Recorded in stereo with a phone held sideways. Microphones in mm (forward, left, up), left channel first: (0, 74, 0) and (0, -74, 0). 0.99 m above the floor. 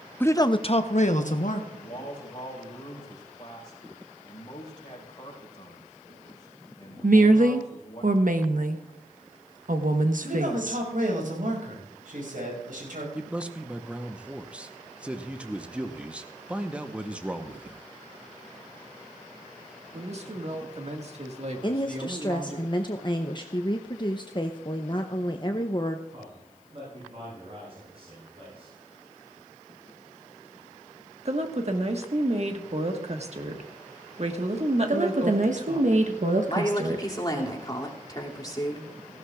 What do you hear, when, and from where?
0.2 s a man speaking: 15° left (ahead or behind), 0.6 m; by 1.6 s 70° left (ahead or behind), 1.3 m
1.8 s a man speaking: 35° left (ahead or behind), 5 m
7.0 s a woman speaking: 70° right (ahead or behind), 1.1 m
10.2 s a man speaking: 75° right (ahead or behind), 5.5 m
13.2 s a man speaking: 10° right (ahead or behind), 0.8 m
19.9 s a man speaking: 50° right (ahead or behind), 1.7 m
21.6 s a woman speaking: 30° left (ahead or behind), 0.7 m
26.1 s a man speaking: 45° right (ahead or behind), 8 m
31.2 s a woman speaking: 50° right (ahead or behind), 1.5 m
34.9 s a woman speaking: 60° right (ahead or behind), 1.0 m
36.5 s a woman speaking: 30° left (ahead or behind), 2.5 m